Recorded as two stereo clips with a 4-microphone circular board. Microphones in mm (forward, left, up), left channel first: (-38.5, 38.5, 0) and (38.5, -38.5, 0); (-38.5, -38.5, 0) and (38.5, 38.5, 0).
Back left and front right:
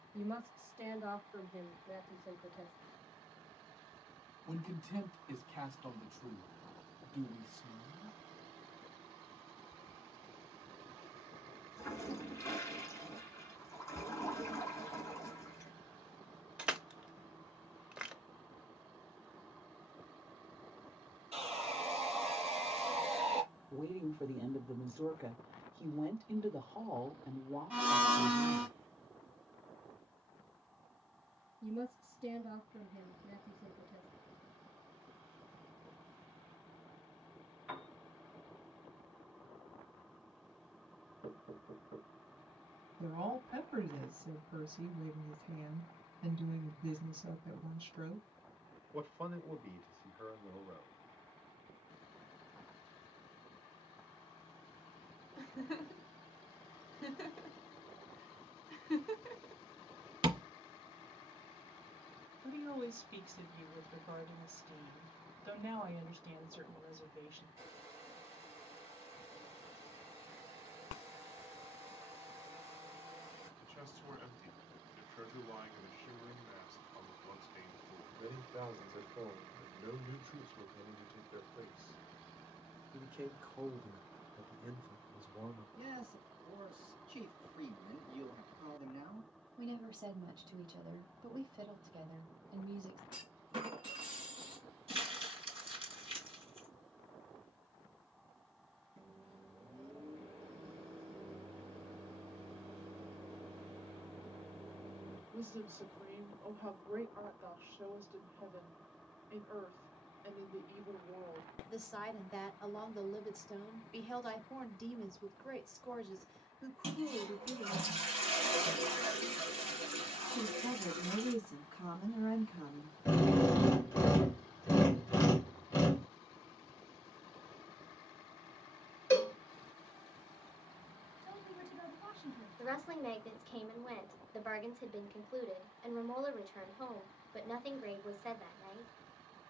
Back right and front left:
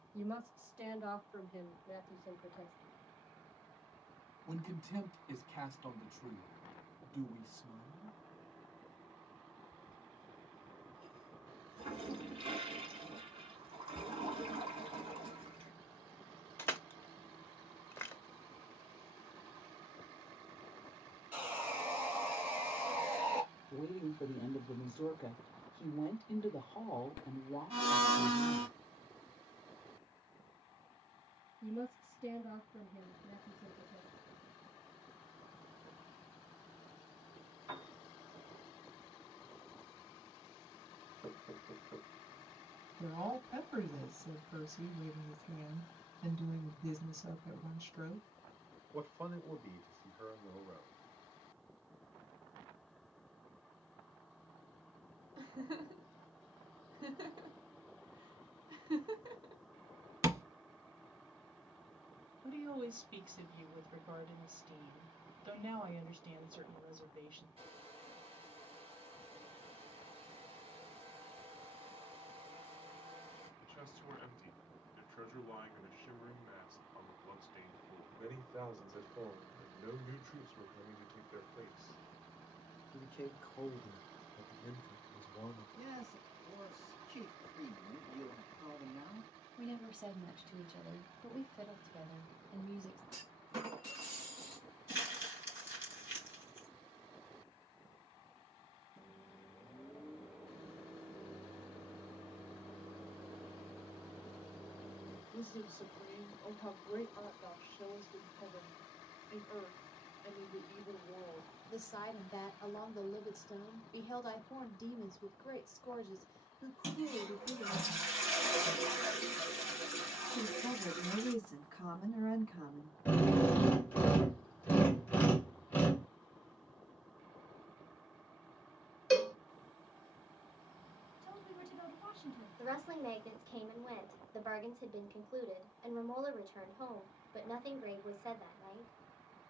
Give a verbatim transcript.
You must stand off from him, Matthewson protested. When contempt is cast on the true, do we smile? Waiting for the end of the mazurka, he went into the hall and walked up to him. You must stand off from him, Matthewson protested. They're all Pepperleys, said Percy, waving his hand and doing the business up at one stroke. What fun it will be to see her in Little Row. But he always speaks of you with regard and esteem, though now I understand certain reservations. The chests were empty, their treasure lying in a shimmering mass on the blood-stained floor. Many thousands had fallen, and no new troops were coming to take their place. It became colder, but the infant was warmer. Yes, of course. Chief Freedman, you want to call them now? We never said much to each other, but we fiddled together, and music... Wisdom supreme, oh how great art thou showest in heaven, in earth, and in the evil world. This side and that, along the livid stone, beheld I horned demons with great scourges, who cruelly repeating discovered no reason, common or uncommon. Told we were to go to Washington. The rustling magnates came and went. The bargains had been concluded, and Romola returned home, but nothing grave was said that night.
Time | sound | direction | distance
0.1 | a woman speaking | 5° left | 1.4 m
4.5 | a man speaking | straight ahead | 2 m
9.7 | a toilet flushing | 75° left | 1.1 m
16.6 | crushing | 110° right | 0.6 m
21.3 | sawing | 25° right | 2.5 m
23.7 | a woman speaking | 95° right | 1.0 m
27.7 | a blender | 30° left | 1.4 m
31.6 | a woman speaking | 25° right | 3 m
37.7 | a piano | 30° left | 1.6 m
41.2 | knocking | 15° right | 3 m
43.0 | a woman speaking | 10° right | 3.5 m
48.9 | a man speaking | 15° left | 0.9 m
55.4 | a giggle | 50° left | 1.1 m
60.2 | tapping | 10° right | 0.7 m
62.4 | a woman speaking | 15° left | 2.5 m
67.6 | a hair dryer | 15° left | 2.5 m
73.6 | a man speaking | 10° left | 2.5 m
78.2 | a man speaking | straight ahead | 3 m
82.9 | a man speaking | 95° right | 0.9 m
85.8 | a man speaking | 10° right | 2.5 m
89.6 | a woman speaking | 30° right | 1.7 m
93.1 | a clunk | 5° right | 2.5 m
94.9 | crumpling | 20° right | 3.5 m
99.0 | a microwave | 25° right | 2 m
105.3 | a woman speaking | 90° right | 1.0 m
111.7 | a woman speaking | 140° right | 1.1 m
116.8 | a toilet flushing | 20° right | 2.5 m
120.3 | a woman speaking | 10° right | 3 m
123.0 | a drill | 170° left | 1.1 m
129.1 | a cowbell | 140° left | 0.9 m
131.2 | a woman speaking | 20° left | 2.5 m
132.6 | a woman speaking | 45° left | 1.5 m